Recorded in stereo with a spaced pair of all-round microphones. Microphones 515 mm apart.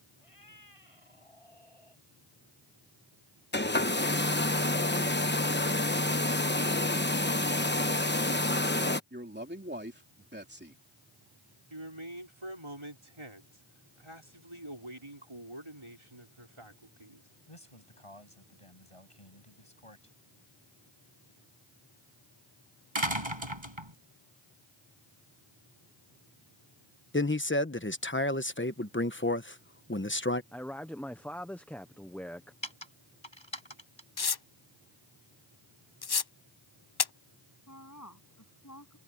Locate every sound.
0.2 s a cat meowing: 85° left
3.5 s a hair dryer: 20° left (ahead or behind)
9.1 s a man speaking: 20° right (ahead or behind)
11.7 s a man speaking: 65° right (ahead or behind)
17.5 s a man speaking: 80° left
22.9 s a door slam: 60° right (ahead or behind)
27.1 s a man speaking: 20° left (ahead or behind)
30.5 s a man speaking: 5° left (ahead or behind)
32.6 s typing on a keyboard: 60° left (ahead or behind)
34.2 s tearing paper: 50° left (ahead or behind)
37.7 s a woman speaking: 35° left (ahead or behind)